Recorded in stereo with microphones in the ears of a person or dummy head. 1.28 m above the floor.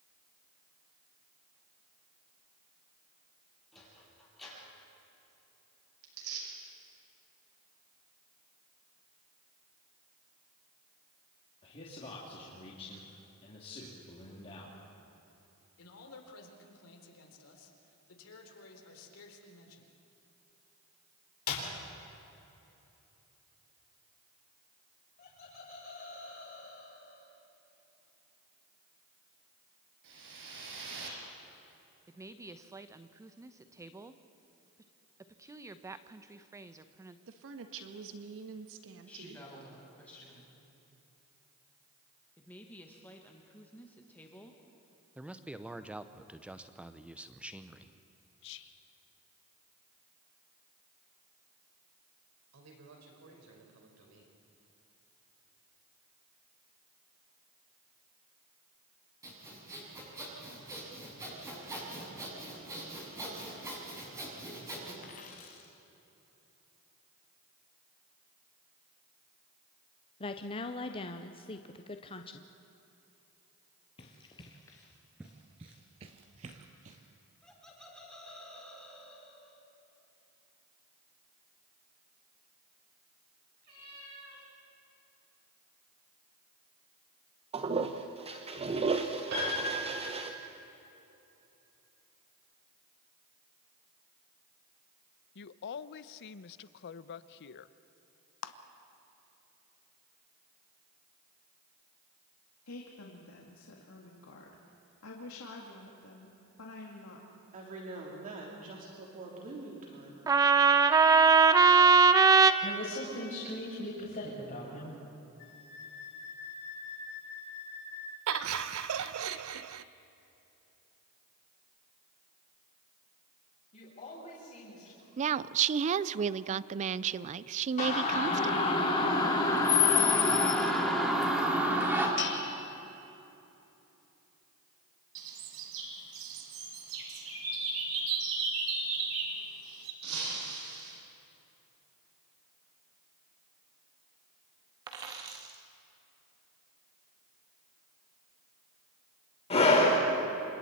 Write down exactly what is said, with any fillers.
A hiss of oxygen reached him, and the suit ballooned out. In all their present complaints against us, the territories are scarcely mentioned. It may be a slight uncouthness at table, but a peculiar backcountry phrase or pronunciation. The furniture was mean and scanty. She babbled on a question. It may be a slight uncouthness at table. There must be a large output to justify the use of machinery. All LibriVox recordings are in the public domain. But I can now lie down and sleep with a good conscience. You always see Mister Clutterbuck here. Take them then, said Ermengarde. I wish I wanted them, but I am not. Every now and then, just before blooming time. There was something strangely pathetic about him. You always see Mister Now, she has really got the man she likes. She may be constant.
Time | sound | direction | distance
3.7 | a sliding door | centre (ahead or behind) | 6.5 m
6.0 | tearing paper | 80° right | 5.5 m
11.6 | a man speaking | 35° left (ahead or behind) | 3 m
15.8 | a man speaking | 80° left | 3.5 m
21.5 | a clap | 55° left (ahead or behind) | 4.5 m
25.2 | laughter | 50° left (ahead or behind) | 7 m
30.0 | a whoosh | 60° right (ahead or behind) | 4 m
32.1 | a woman speaking | 15° right (ahead or behind) | 0.8 m
37.3 | a woman speaking | 75° right (ahead or behind) | 1.4 m
39.1 | a woman speaking | 10° left (ahead or behind) | 7.5 m
42.4 | a woman speaking | 10° left (ahead or behind) | 1.3 m
45.1 | a man speaking | 5° right (ahead or behind) | 0.8 m
48.4 | whispering | 70° left (ahead or behind) | 1.2 m
52.5 | a man speaking | 85° right | 4.5 m
59.2 | sawing | 15° right (ahead or behind) | 7 m
65.0 | a dropped coin | 45° left (ahead or behind) | 2 m
70.2 | a woman speaking | 30° left (ahead or behind) | 0.8 m
74.0 | running footsteps | 30° left (ahead or behind) | 2.0 m
77.4 | laughter | 10° left (ahead or behind) | 3.5 m
83.6 | a cat meowing | 45° right (ahead or behind) | 5 m
87.5 | a toilet flushing | 25° right (ahead or behind) | 1.1 m
89.3 | a piano | 65° right (ahead or behind) | 8.5 m
95.3 | a woman speaking | 60° left (ahead or behind) | 0.7 m
98.4 | a clap | 80° left | 1.0 m
102.7 | a woman speaking | 80° left | 1.9 m
107.5 | a woman speaking | 40° right (ahead or behind) | 3.5 m
110.3 | a trumpet | 20° right (ahead or behind) | 0.7 m
112.6 | a woman speaking | 45° left (ahead or behind) | 6.5 m
115.4 | a flute | 60° left (ahead or behind) | 5 m
118.3 | laughter | 70° right (ahead or behind) | 0.8 m
123.7 | a woman speaking | 35° left (ahead or behind) | 7 m
125.2 | a woman speaking | 40° right (ahead or behind) | 0.6 m
127.8 | a siren | 40° left (ahead or behind) | 3.5 m
132.2 | a bell | 60° left (ahead or behind) | 1.6 m
135.2 | a bird | 60° right (ahead or behind) | 2 m
140.0 | breaking glass | 80° right | 9.5 m
144.9 | a dropped coin | 15° right (ahead or behind) | 0.7 m
149.5 | a scream | 35° left (ahead or behind) | 3.5 m